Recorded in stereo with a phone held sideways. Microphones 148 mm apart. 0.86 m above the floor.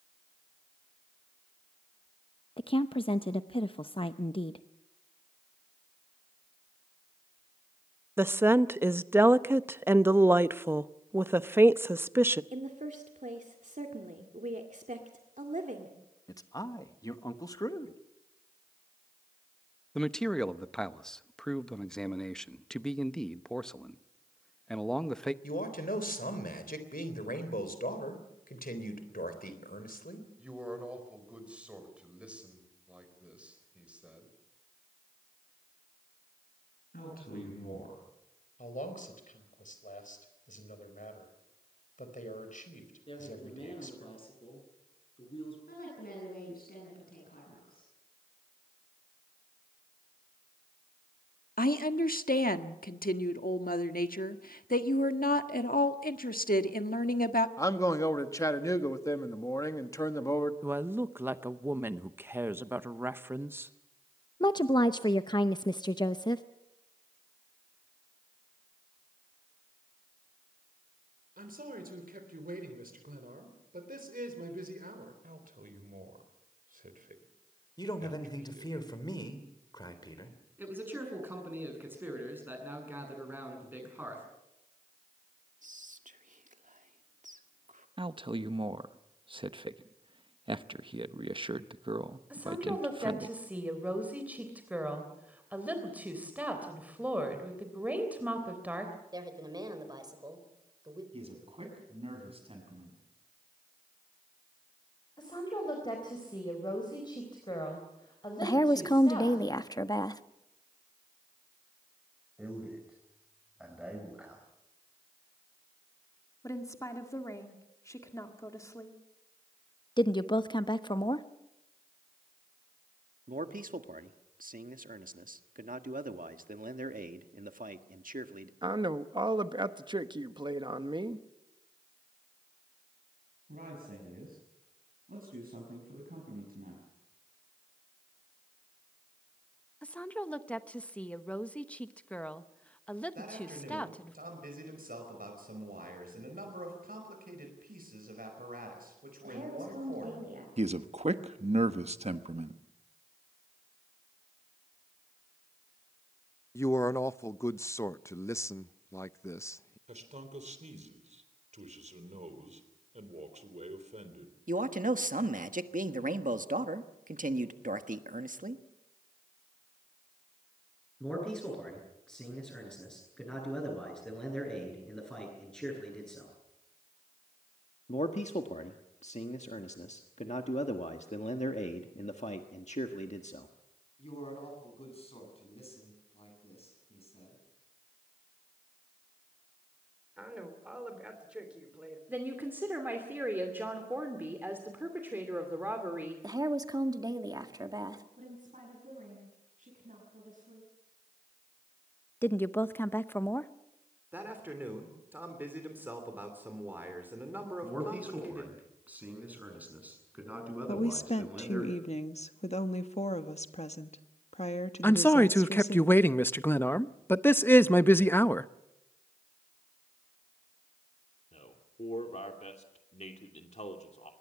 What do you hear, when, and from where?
2.6 s a woman speaking: 35° left (ahead or behind), 0.6 m
8.2 s a woman speaking: 15° right (ahead or behind), 0.6 m
12.5 s a woman speaking: 55° right (ahead or behind), 1.9 m
16.3 s a man speaking: 25° left (ahead or behind), 1.2 m
19.9 s a man speaking: 5° left (ahead or behind), 0.8 m
25.4 s a man speaking: 75° left (ahead or behind), 3.5 m
30.4 s a man speaking: 10° right (ahead or behind), 4.5 m
36.9 s a man speaking: 75° left (ahead or behind), 9.5 m
38.6 s a man speaking: 60° left (ahead or behind), 4.5 m
43.1 s a woman speaking: 35° left (ahead or behind), 10 m
45.7 s a woman speaking: 85° left, 8.5 m
51.6 s a woman speaking: 75° left (ahead or behind), 1.3 m
57.6 s a man speaking: 20° left (ahead or behind), 1.3 m
60.6 s a woman speaking: 15° right (ahead or behind), 0.8 m
64.4 s a woman speaking: 30° left (ahead or behind), 0.7 m
71.4 s a man speaking: 75° right (ahead or behind), 4 m
75.2 s a man speaking: 70° right (ahead or behind), 3.5 m
77.8 s a man speaking: 30° left (ahead or behind), 3.5 m
80.6 s a man speaking: 15° right (ahead or behind), 7.5 m
85.6 s whispering: 60° right (ahead or behind), 1.8 m
88.0 s a man speaking: 35° right (ahead or behind), 0.9 m
92.3 s a woman speaking: 10° right (ahead or behind), 3 m
99.1 s a woman speaking: 30° right (ahead or behind), 4 m
101.1 s a man speaking: 40° right (ahead or behind), 7.5 m
105.2 s a woman speaking: 30° left (ahead or behind), 4 m
108.4 s a woman speaking: 25° left (ahead or behind), 1.0 m
112.4 s a man speaking: 5° right (ahead or behind), 5 m
116.4 s a woman speaking: 20° left (ahead or behind), 2 m
120.0 s a woman speaking: 30° left (ahead or behind), 1.0 m
123.3 s a man speaking: 70° right (ahead or behind), 1.4 m
128.6 s a man speaking: 30° right (ahead or behind), 1.1 m
133.5 s a man speaking: 75° right (ahead or behind), 5.5 m
139.8 s a woman speaking: 10° left (ahead or behind), 1.0 m
143.2 s a man speaking: 75° right (ahead or behind), 5 m
149.2 s a woman speaking: 70° right (ahead or behind), 5 m
150.6 s a man speaking: 45° right (ahead or behind), 1.2 m
156.6 s a man speaking: 20° left (ahead or behind), 0.5 m
159.9 s a man speaking: 50° right (ahead or behind), 3.5 m
164.5 s a man speaking: 65° right (ahead or behind), 1.4 m
171.0 s a man speaking: 10° left (ahead or behind), 9 m
177.9 s a man speaking: 50° left (ahead or behind), 1.4 m
184.0 s a man speaking: 45° left (ahead or behind), 9 m
190.2 s a man speaking: 10° right (ahead or behind), 4 m
192.1 s a woman speaking: 15° right (ahead or behind), 2.5 m
196.2 s a woman speaking: 25° right (ahead or behind), 1.8 m
198.2 s a woman speaking: 55° right (ahead or behind), 7 m
202.2 s a woman speaking: 15° left (ahead or behind), 0.7 m
204.1 s a man speaking: 15° right (ahead or behind), 3 m
207.6 s a man speaking: 10° right (ahead or behind), 7.5 m
210.7 s a woman speaking: 45° left (ahead or behind), 1.2 m
214.8 s a man speaking: 15° left (ahead or behind), 0.6 m
221.3 s a man speaking: 50° left (ahead or behind), 2.5 m